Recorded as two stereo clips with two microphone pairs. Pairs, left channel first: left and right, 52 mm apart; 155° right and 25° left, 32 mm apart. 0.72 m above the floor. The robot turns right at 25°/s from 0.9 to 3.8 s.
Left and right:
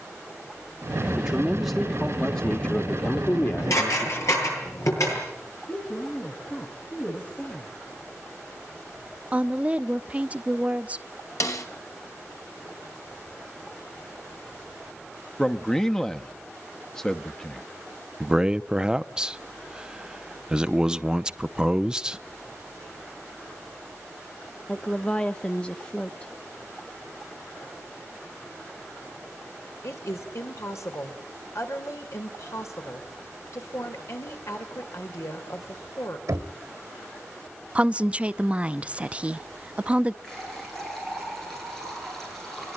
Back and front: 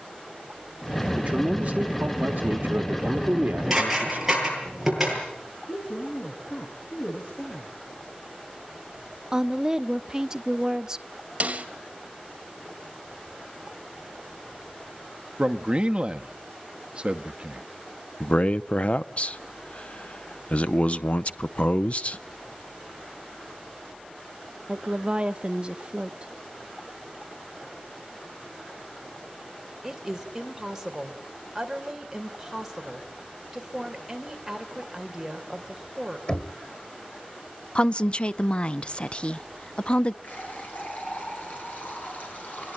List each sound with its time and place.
1.2 s a man speaking: 15° right, 1.4 m; by 4.3 s 50° left, 1.4 m
3.3 s dishes clattering: 100° left, 9.5 m; by 5.2 s 110° left, 9.5 m
5.7 s a woman speaking: 155° left, 6.5 m
9.3 s a woman speaking: 35° right, 0.7 m
11.4 s a snare drum: 80° left, 2 m
15.4 s a man speaking: 20° left, 0.9 m
18.2 s a man speaking: 165° right, 0.7 m
24.7 s a woman speaking: 40° left, 0.6 m
29.8 s a woman speaking: 110° left, 3.5 m
36.3 s knocking: 95° right, 1.9 m
37.8 s a woman speaking: 145° right, 0.5 m
40.2 s a running tap: 175° left, 9 m